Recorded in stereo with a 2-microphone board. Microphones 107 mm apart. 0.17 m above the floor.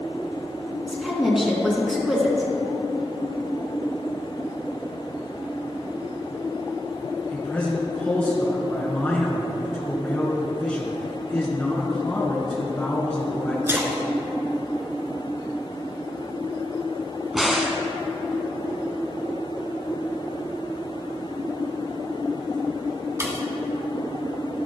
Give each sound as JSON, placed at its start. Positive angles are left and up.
{"t": 0.9, "sound": "a woman speaking", "side_deg": 0, "distance_m": 2.0}
{"t": 7.3, "sound": "a man speaking", "side_deg": 10, "distance_m": 2.0}
{"t": 13.7, "sound": "a splash", "side_deg": -20, "distance_m": 1.0}
{"t": 17.3, "sound": "a crack", "side_deg": -5, "distance_m": 1.1}
{"t": 23.2, "sound": "a pop", "side_deg": -25, "distance_m": 1.0}